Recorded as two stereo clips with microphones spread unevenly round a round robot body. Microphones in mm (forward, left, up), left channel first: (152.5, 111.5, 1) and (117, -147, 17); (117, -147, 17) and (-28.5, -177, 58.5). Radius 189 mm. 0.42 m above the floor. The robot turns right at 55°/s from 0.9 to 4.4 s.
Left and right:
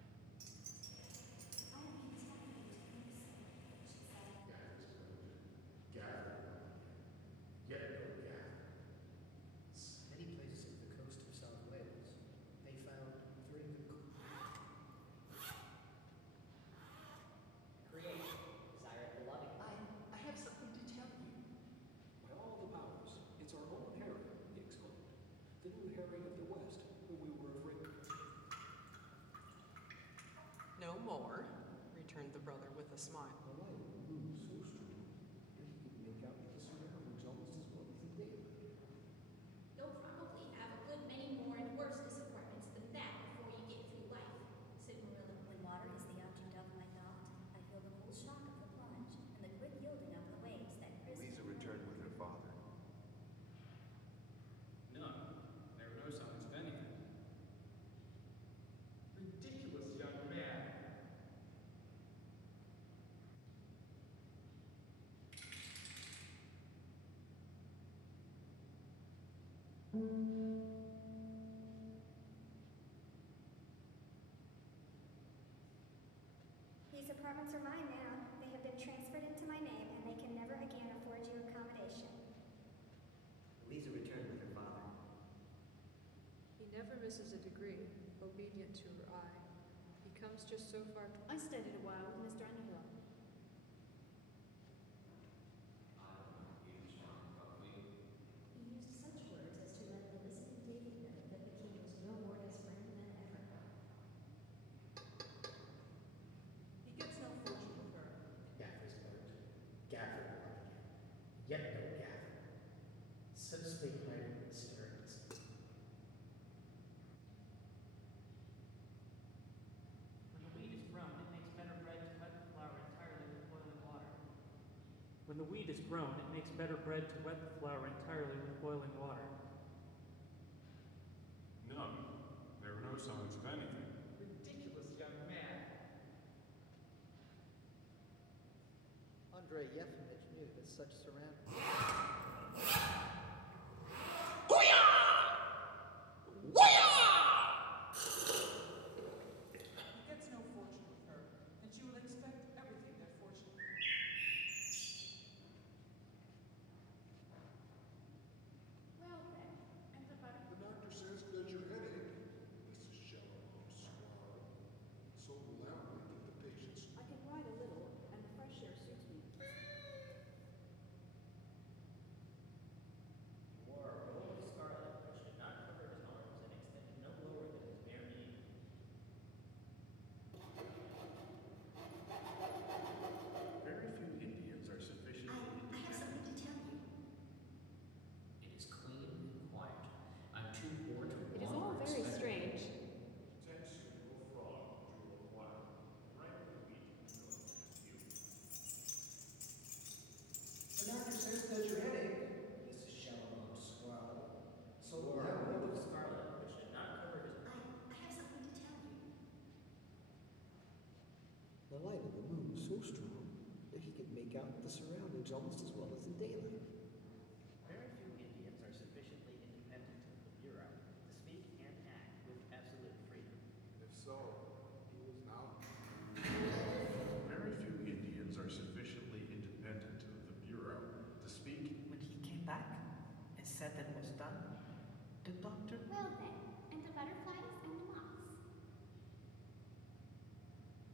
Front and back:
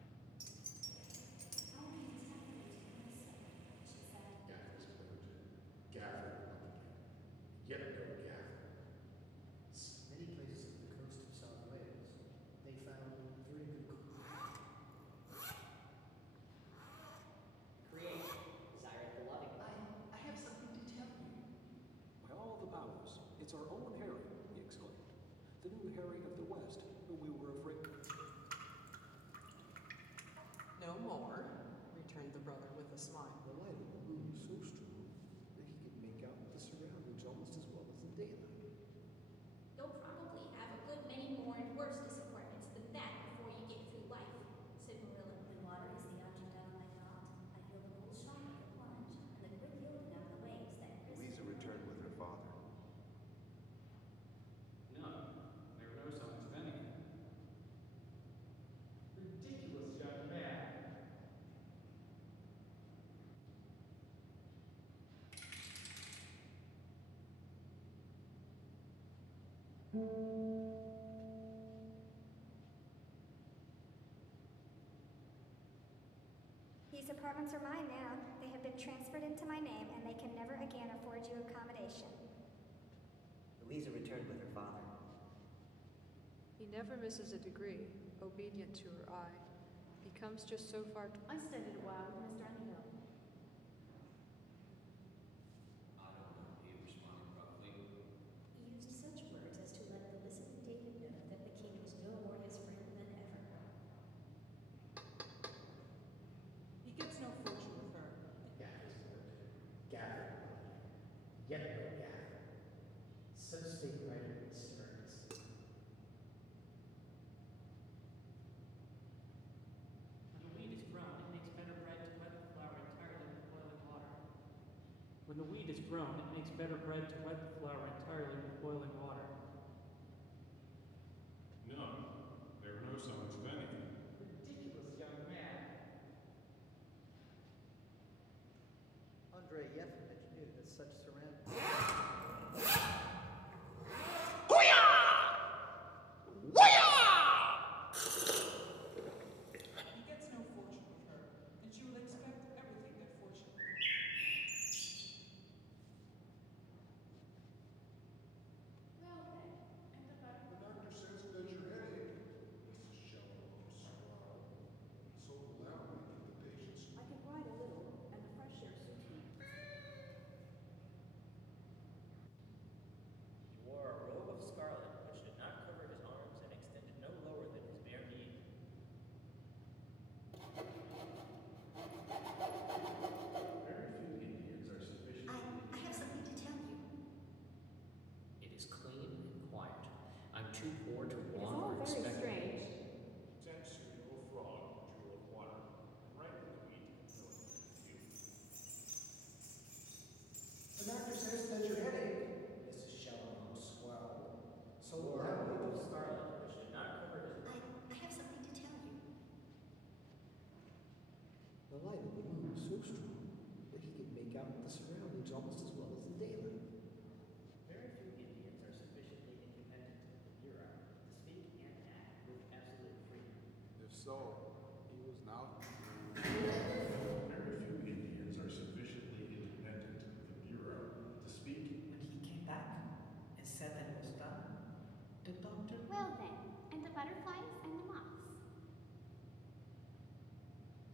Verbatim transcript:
Gather is put gather, yet no gather. Many places of the coast of South Wales, they found very good creation, desire the loving. I, I have something to tell you. By all the powers, it's our own Harry, he exclaimed. The new Harry of the West, whom we were afraid of. No more, returned the brother with a smile. Well, I the moon was so strong that he could make out the surroundings almost as well as the daylight. You'll probably have a good many more and worse disappointments than that before you get through life, said Marilla. When water is the object of my thought, I feel the cold shock of the plunge and the quick yielding of the waves that crisp. Louisa returned with her father. No, there were no signs of anything. Ridiculous young man. These apartments are mine now. They have been transferred into my name, and they can never again afford you accommodation. Louisa returned with her father. He never misses a degree, obedient to her eye. He comes just so far. T- I studied a while with Mister Underhill. I don't know, he responded roughly. He used such words as to let the listening David know that the king was no more his friend than ever. He gets no fortune with her. Gaffer's word. Gaffer, yet no gaffer. So spake my own sterns. When the wheat is grown, it makes better bread to wet the flour entirely with boiling water. When the wheat is grown, it makes better bread to wet the flour entirely with boiling water. No, there were no signs of anything. Ridiculous young man. Andrei Yefimych knew that such surroundings. He gets no fortune with her, and she will expect everything that fortune. Well then, and the butter. The doctor says that your headache, Missus Shallow, swallow. So loudly that the patients. I can ride a little, and the fresh air suits me. He wore a robe of scarlet which did not cover his arms and extended no lower than his bare knee. Very few Indians are sufficient. I, I have something to tell you. It is clean and quiet. I'm too poor to walk. It is all very strange. Tense you no frog, jewel of water, and right with the wheat, no you. The doctor says that your headache, Missus Shallow, swell. So loud with scarlet, which did not cover his. I, I have something to tell you. The light of the moon was so strong that he could make out the surroundings almost as well as in daylight. Very few Indians are sufficiently independent of the Bureau to speak and act with absolute freedom. If so, he was now. Very few Indians are sufficiently independent of the Bureau to speak. When he came back and said that it was done, the doctor. Well then, and the butterflies and the moths.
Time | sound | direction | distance
0.4 | keys jangling | 105° right | 2 m
1.7 | a woman speaking | 115° left | 3 m
4.5 | a man speaking | 130° right | 3 m
10.0 | a man speaking | 120° left | 1.7 m
14.1 | a zipper | 60° right | 1.6 m
17.8 | a man speaking | 170° right | 1.3 m
19.6 | a woman speaking | 20° left | 1.6 m
22.2 | a man speaking | 105° right | 1.5 m
27.8 | a running tap | 150° right | 1.0 m
30.8 | a woman speaking | 5° right | 1.5 m
33.4 | a man speaking | 170° right | 1.3 m
39.8 | a woman speaking | 45° right | 5 m
45.5 | a woman speaking | 35° left | 2.5 m
51.1 | a man speaking | 20° right | 1.7 m
54.9 | a man speaking | 85° left | 2 m
59.1 | a woman speaking | 60° left | 3 m
65.3 | a rattle | 60° right | 4 m
69.9 | a guitar | 165° left | 3 m
76.9 | a woman speaking | 70° right | 1.9 m
83.6 | a man speaking | 90° right | 3 m
86.6 | a woman speaking | 70° right | 1.0 m
91.3 | a woman speaking | 60° left | 1.1 m
96.0 | a man speaking | 150° right | 4.5 m
98.5 | a woman speaking | 175° right | 2.5 m
105.0 | knocking | 70° right | 1.0 m
106.8 | a woman speaking | 140° right | 1.1 m
108.6 | a man speaking | 50° left | 1.7 m
115.3 | dishes clattering | 150° left | 0.6 m
120.3 | a man speaking | 170° left | 2.5 m
125.3 | a man speaking | 10° left | 0.9 m
131.6 | a man speaking | 5° left | 3 m
134.2 | a woman speaking | 50° left | 2.5 m
139.3 | a man speaking | 25° left | 0.9 m
141.5 | a zipper | 100° right | 2.5 m
144.5 | a shout | 40° right | 1.0 m
147.9 | a gasp | 80° right | 2 m
149.9 | a woman speaking | 25° right | 3 m
153.6 | a bird | 125° right | 5 m
159.0 | a woman speaking | straight ahead | 5 m
160.5 | a man speaking | 30° left | 4 m
167.0 | a woman speaking | 125° left | 0.9 m
169.3 | a cat meowing | 15° left | 1.8 m
173.5 | a man speaking | 160° right | 1.8 m
180.3 | sawing | 115° right | 1.7 m
183.6 | a man speaking | 65° left | 2.5 m
185.3 | a woman speaking | 60° right | 5 m
188.4 | a man speaking | 125° right | 2.5 m
191.3 | a woman speaking | 100° left | 0.9 m
193.4 | a man speaking | 125° right | 4 m
197.1 | keys jangling | 85° left | 2.5 m
200.8 | a man speaking | 40° right | 4 m
204.8 | a man speaking | 125° left | 1.7 m
207.4 | a woman speaking | 140° right | 3 m
211.7 | a man speaking | 30° left | 1.4 m
217.7 | a man speaking | 5° right | 1.9 m
223.8 | a man speaking | 120° right | 1.2 m
225.6 | a sliding door | 100° right | 3 m
227.2 | a man speaking | 5° right | 5 m
231.9 | a man speaking | 5° right | 3.5 m
235.9 | a woman speaking | 65° right | 1.6 m